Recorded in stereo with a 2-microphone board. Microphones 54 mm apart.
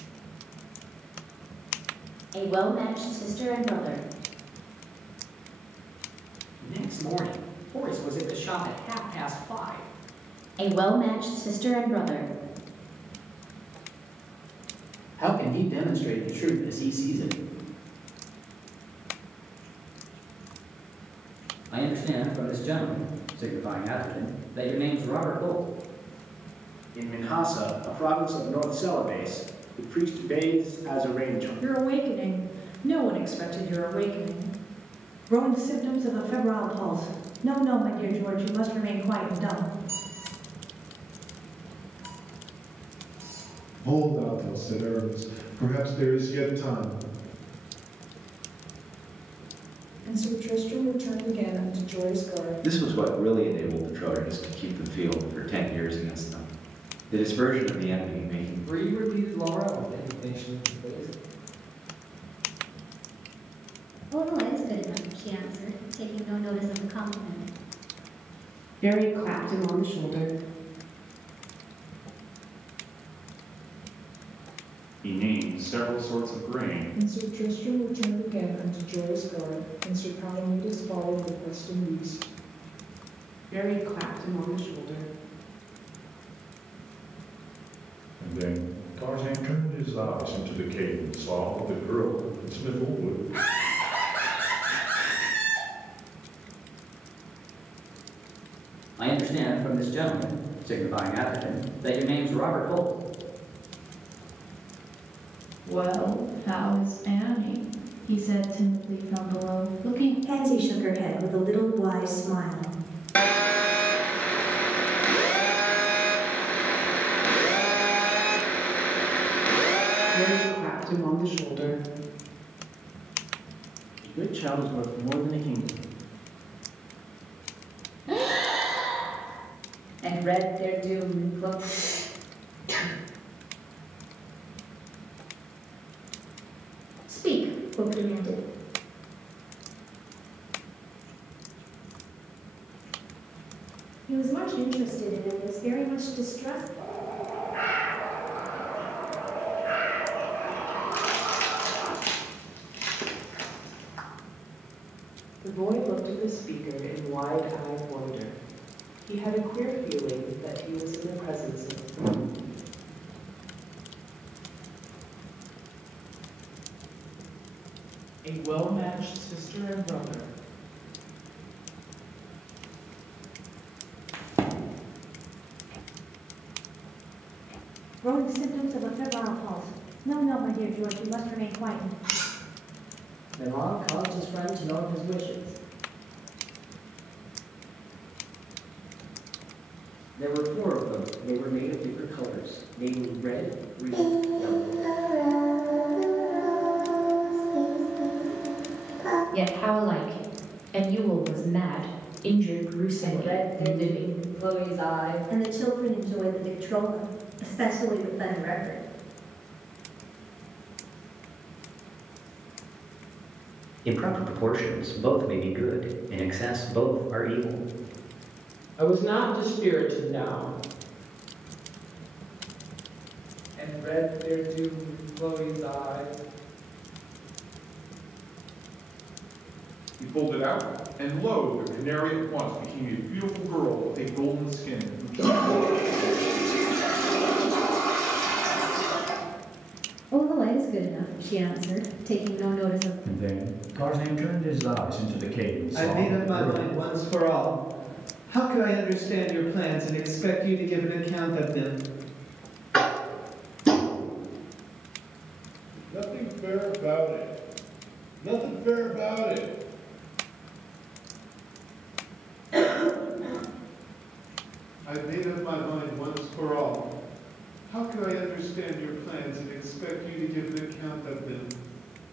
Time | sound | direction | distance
2.3 | a woman speaking | 5° left (ahead or behind) | 1.7 m
6.6 | a man speaking | 25° left (ahead or behind) | 1.2 m
10.6 | a woman speaking | 15° left (ahead or behind) | 1.1 m
15.2 | a man speaking | 45° left (ahead or behind) | 1.8 m
21.7 | a man speaking | 35° right (ahead or behind) | 1.5 m
26.9 | a man speaking | 15° left (ahead or behind) | 1.1 m
31.6 | a woman speaking | 15° left (ahead or behind) | 1.2 m
35.3 | a woman speaking | 25° right (ahead or behind) | 1.6 m
39.9 | a squeak | 50° right (ahead or behind) | 1.7 m
43.8 | a man speaking | 30° left (ahead or behind) | 1.9 m
50.0 | a woman speaking | 10° right (ahead or behind) | 1.3 m
52.6 | a man speaking | 5° left (ahead or behind) | 1.2 m
58.7 | a man speaking | 35° left (ahead or behind) | 2.0 m
64.1 | a woman speaking | centre (ahead or behind) | 1.1 m
68.8 | a woman speaking | 35° left (ahead or behind) | 1.4 m
75.0 | a man speaking | 20° left (ahead or behind) | 1.7 m
77.0 | a woman speaking | 15° left (ahead or behind) | 2.0 m
83.5 | a woman speaking | 10° right (ahead or behind) | 2.0 m
88.2 | a man speaking | 25° right (ahead or behind) | 1.6 m
93.3 | laughter | 35° left (ahead or behind) | 1.3 m
99.0 | a man speaking | 20° left (ahead or behind) | 1.1 m
105.7 | a woman speaking | 40° left (ahead or behind) | 1.5 m
110.2 | a woman speaking | 20° right (ahead or behind) | 1.5 m
113.2 | a phone buzzing | 30° left (ahead or behind) | 0.6 m
120.1 | a woman speaking | 5° left (ahead or behind) | 1.5 m
124.0 | a man speaking | 20° left (ahead or behind) | 1.1 m
128.1 | breathing | 5° right (ahead or behind) | 0.7 m
130.0 | a woman speaking | 20° left (ahead or behind) | 1.1 m
131.6 | breathing | 45° left (ahead or behind) | 1.0 m
137.1 | a woman speaking | 20° right (ahead or behind) | 1.9 m
144.1 | a woman speaking | 15° left (ahead or behind) | 1.8 m
146.8 | a bird | 40° left (ahead or behind) | 1.5 m
150.9 | a crack | 40° left (ahead or behind) | 0.8 m
155.4 | a woman speaking | 35° left (ahead or behind) | 1.8 m
162.0 | a whoosh | 65° right (ahead or behind) | 0.9 m
168.2 | a woman speaking | 20° right (ahead or behind) | 1.9 m
174.1 | a crack | 55° right (ahead or behind) | 0.7 m
178.0 | a woman speaking | 25° left (ahead or behind) | 1.6 m
182.0 | cutlery clinking | 15° left (ahead or behind) | 1.6 m
183.4 | a man speaking | 25° right (ahead or behind) | 1.9 m
190.2 | a man speaking | 25° left (ahead or behind) | 1.3 m
193.9 | singing | 10° right (ahead or behind) | 1.1 m
199.3 | a woman speaking | 20° left (ahead or behind) | 2.0 m
203.0 | a woman speaking | 45° left (ahead or behind) | 1.9 m
205.3 | a woman speaking | 20° right (ahead or behind) | 1.7 m
213.8 | a man speaking | 15° right (ahead or behind) | 1.1 m
218.8 | a woman speaking | 25° left (ahead or behind) | 1.6 m
223.6 | a woman speaking | 25° left (ahead or behind) | 1.8 m
230.0 | a man speaking | 30° left (ahead or behind) | 1.7 m
235.2 | a toilet flushing | 15° left (ahead or behind) | 1.3 m
240.1 | a woman speaking | 20° left (ahead or behind) | 1.7 m
243.1 | a man speaking | 10° right (ahead or behind) | 1.8 m
245.7 | a man speaking | 50° left (ahead or behind) | 1.7 m
252.7 | tapping | 15° left (ahead or behind) | 0.9 m
255.8 | a man speaking | 25° right (ahead or behind) | 1.6 m
262.5 | a cough | 5° left (ahead or behind) | 1.6 m
264.9 | a man speaking | 30° left (ahead or behind) | 1.8 m